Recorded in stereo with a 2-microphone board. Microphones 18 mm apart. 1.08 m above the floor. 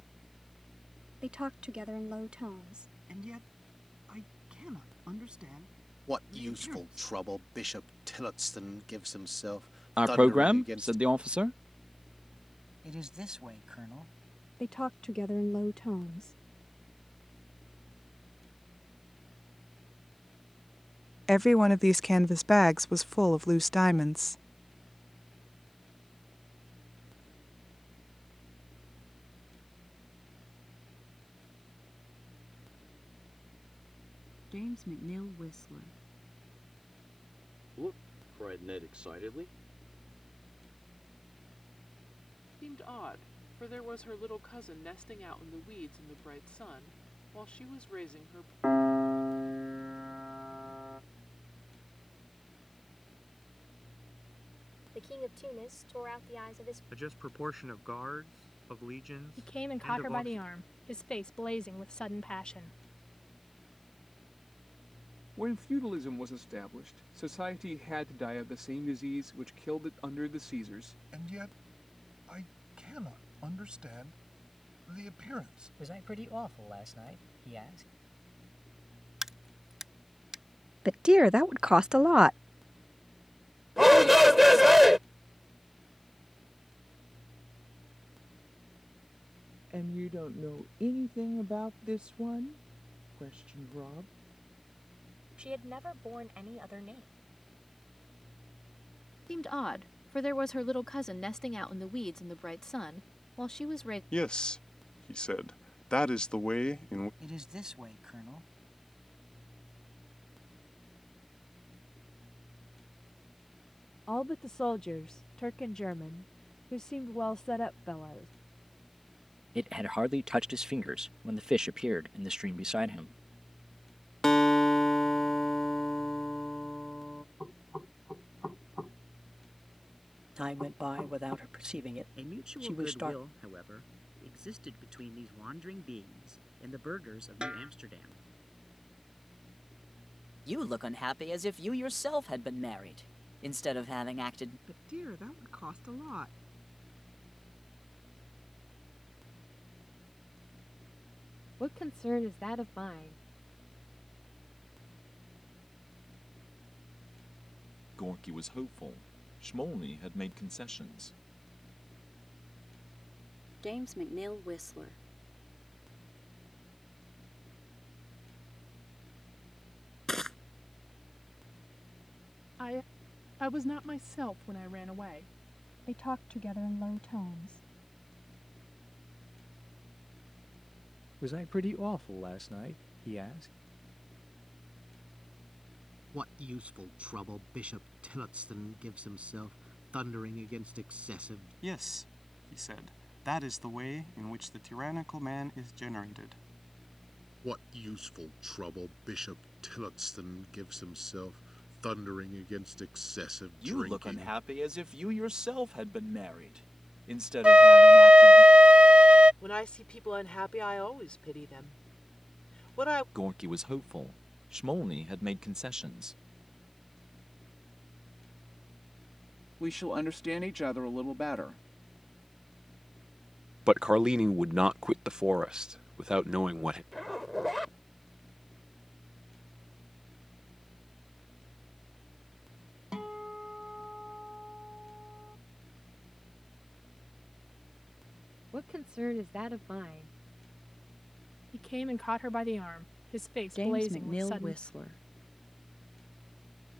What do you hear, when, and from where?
1.2 s a woman speaking: 55° right (ahead or behind)
3.1 s a man speaking: 50° right (ahead or behind)
6.1 s a man speaking: 5° right (ahead or behind)
10.0 s a man speaking: 65° right (ahead or behind)
12.8 s a man speaking: 40° right (ahead or behind)
14.6 s a woman speaking: 35° left (ahead or behind)
21.3 s a woman speaking: 5° left (ahead or behind)
34.5 s a woman speaking: 25° left (ahead or behind)
37.8 s a man speaking: 65° right (ahead or behind)
42.6 s a woman speaking: 70° left (ahead or behind)
48.6 s a piano: 25° right (ahead or behind)
55.0 s a woman speaking: 5° left (ahead or behind)
56.9 s a man speaking: 10° right (ahead or behind)
59.4 s a woman speaking: 45° left (ahead or behind)
65.4 s a man speaking: 25° right (ahead or behind)
71.1 s a man speaking: 50° right (ahead or behind)
75.8 s a man speaking: 10° right (ahead or behind)
79.2 s a crack: 20° right (ahead or behind)
80.8 s a woman speaking: 40° right (ahead or behind)
83.8 s a shout: 5° right (ahead or behind)
89.7 s a woman speaking: 70° right (ahead or behind)
95.4 s a woman speaking: 60° right (ahead or behind)
99.3 s a woman speaking: 25° left (ahead or behind)
104.1 s a man speaking: 55° left (ahead or behind)
107.2 s a man speaking: 35° right (ahead or behind)
114.1 s a woman speaking: 35° left (ahead or behind)
119.5 s a man speaking: 30° right (ahead or behind)
124.2 s a guitar: 25° left (ahead or behind)
127.4 s knocking: 10° right (ahead or behind)
130.4 s a man speaking: 40° right (ahead or behind)
132.2 s a man speaking: 35° right (ahead or behind)
137.4 s a snare drum: 45° right (ahead or behind)
140.5 s a man speaking: centre (ahead or behind)
144.7 s a woman speaking: 55° right (ahead or behind)
151.6 s a woman speaking: 35° left (ahead or behind)
158.0 s a man speaking: 25° left (ahead or behind)
163.6 s a woman speaking: 5° right (ahead or behind)
170.1 s crushing: 20° left (ahead or behind)
172.6 s a woman speaking: 20° right (ahead or behind)
175.9 s a woman speaking: 60° left (ahead or behind)
181.2 s a man speaking: 10° left (ahead or behind)
186.1 s a man speaking: 85° right
191.6 s a man speaking: 10° right (ahead or behind)
197.4 s a man speaking: 20° right (ahead or behind)
203.6 s a man speaking: 40° right (ahead or behind)
207.4 s a flute: 70° right (ahead or behind)
209.4 s a woman speaking: 65° left (ahead or behind)
213.2 s a man speaking: 30° right (ahead or behind)
219.6 s a woman speaking: 5° right (ahead or behind)
223.7 s a man speaking: 40° right (ahead or behind)
226.9 s a zipper: centre (ahead or behind)
232.9 s a guitar: 35° right (ahead or behind)
238.5 s a woman speaking: 60° right (ahead or behind)
241.5 s a woman speaking: 10° left (ahead or behind)
243.6 s a woman speaking: 60° left (ahead or behind)